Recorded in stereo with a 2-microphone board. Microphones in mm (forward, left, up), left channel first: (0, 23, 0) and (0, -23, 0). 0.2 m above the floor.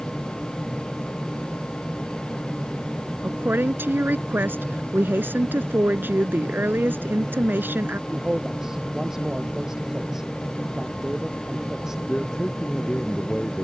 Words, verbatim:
According to your request, we hasten to forward you the earliest intimation. Behold us once more face to face. In fact, David, I'm fixed. They're taking it in the way they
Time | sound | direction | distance
3.2 | a woman speaking | 50° right (ahead or behind) | ?
8.1 | a man speaking | 10° right (ahead or behind) | ?
12.1 | a man speaking | 15° left (ahead or behind) | ?